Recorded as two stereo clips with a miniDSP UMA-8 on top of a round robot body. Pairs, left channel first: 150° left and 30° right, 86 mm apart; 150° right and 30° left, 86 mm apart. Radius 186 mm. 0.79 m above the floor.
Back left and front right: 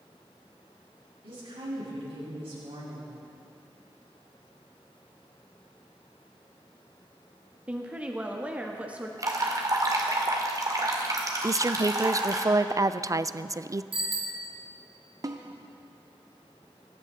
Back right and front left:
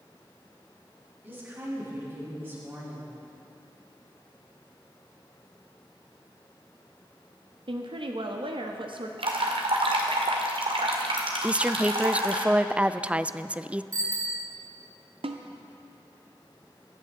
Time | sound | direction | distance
1.2 | a woman speaking | 35° right | 5 m
7.7 | a woman speaking | 45° left | 1.3 m
9.2 | dripping | 20° left | 1.9 m
11.4 | a woman speaking | 40° right | 0.6 m
13.9 | a bicycle bell | 20° right | 2.5 m
15.2 | a snare drum | 20° left | 0.7 m